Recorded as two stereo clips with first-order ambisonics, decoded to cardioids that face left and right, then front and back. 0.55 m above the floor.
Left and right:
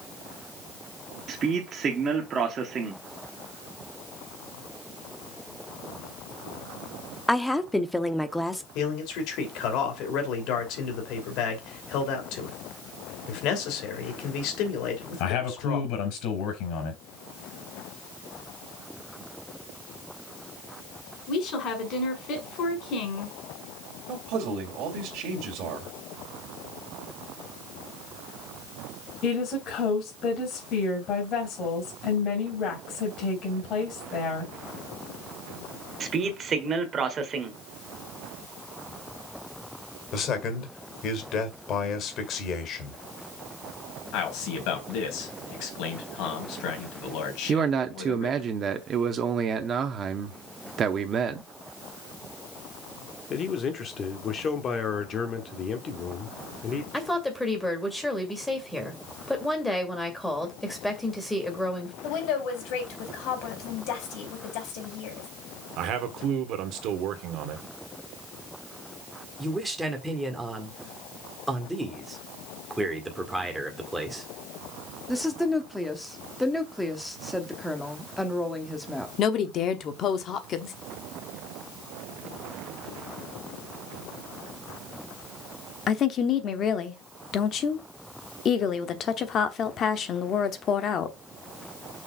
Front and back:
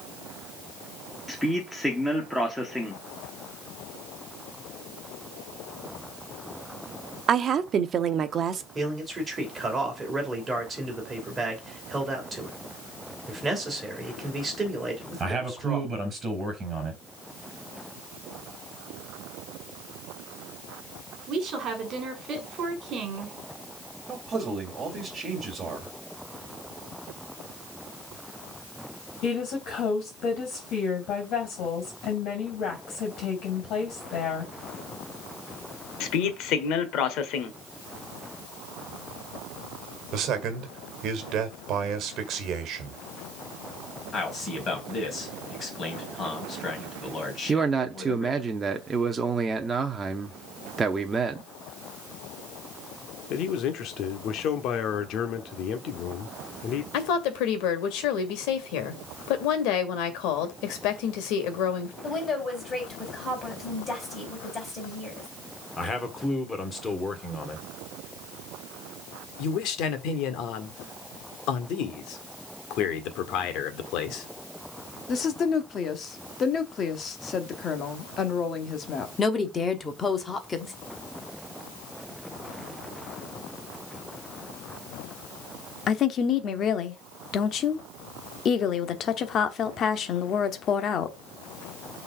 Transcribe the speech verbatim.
Speech signal processing. I have been filling my glass. Feeling its retreat cut off, it readily darts into the paper bag held out to it. If necessary, it can be stimulated with I have a clue, but I'm still working on it. We shall have a dinner fit for a king. How puzzling all these changes are. It is a coast that is feared by vessels, and many wrecks have taken place there. Speech signal processing. The second is death by asphyxiation. I'll see about this, explained Tom, striding to the large ship. You are not to imagine that it was only at Nahheim that we met. That he was interested was shown by our adjournment to the empty room, and he... I thought the pretty bird would surely be safe here. But one day when I called, expecting to see a growing... The window was draped with cobwebs and dusty with the dust of years. I have a clue, but I'm still working on it. You wished an opinion on... on these? Queried the proprietor of the place. This is the nucleus. The nucleus, said the colonel, unrolling his map. Nobody dared to oppose Hopkins. I think you need me, really. Don't you? Eagerly, with a touch of heartfelt passion, the words poured out.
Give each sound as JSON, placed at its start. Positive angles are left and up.
{"t": 1.3, "sound": "a man speaking", "azimuth_deg": -85, "distance_m": 1.4}
{"t": 7.3, "sound": "a woman speaking", "azimuth_deg": 170, "distance_m": 0.7}
{"t": 8.8, "sound": "a man speaking", "azimuth_deg": 105, "distance_m": 2.5}
{"t": 15.2, "sound": "a man speaking", "azimuth_deg": 110, "distance_m": 4.0}
{"t": 21.3, "sound": "a woman speaking", "azimuth_deg": 125, "distance_m": 2.5}
{"t": 24.1, "sound": "a man speaking", "azimuth_deg": -115, "distance_m": 2.0}
{"t": 29.2, "sound": "a woman speaking", "azimuth_deg": 40, "distance_m": 3.0}
{"t": 36.0, "sound": "a man speaking", "azimuth_deg": -30, "distance_m": 1.6}
{"t": 40.1, "sound": "a man speaking", "azimuth_deg": 140, "distance_m": 1.7}
{"t": 44.1, "sound": "a man speaking", "azimuth_deg": 65, "distance_m": 3.0}
{"t": 47.5, "sound": "a man speaking", "azimuth_deg": -120, "distance_m": 0.7}
{"t": 53.3, "sound": "a man speaking", "azimuth_deg": 35, "distance_m": 1.0}
{"t": 56.9, "sound": "a woman speaking", "azimuth_deg": 5, "distance_m": 2.0}
{"t": 62.0, "sound": "a woman speaking", "azimuth_deg": 70, "distance_m": 4.0}
{"t": 65.8, "sound": "a man speaking", "azimuth_deg": -70, "distance_m": 1.6}
{"t": 69.4, "sound": "a man speaking", "azimuth_deg": -5, "distance_m": 1.5}
{"t": 75.1, "sound": "a woman speaking", "azimuth_deg": 5, "distance_m": 1.1}
{"t": 79.2, "sound": "a woman speaking", "azimuth_deg": 60, "distance_m": 1.1}
{"t": 85.9, "sound": "a woman speaking", "azimuth_deg": 45, "distance_m": 0.9}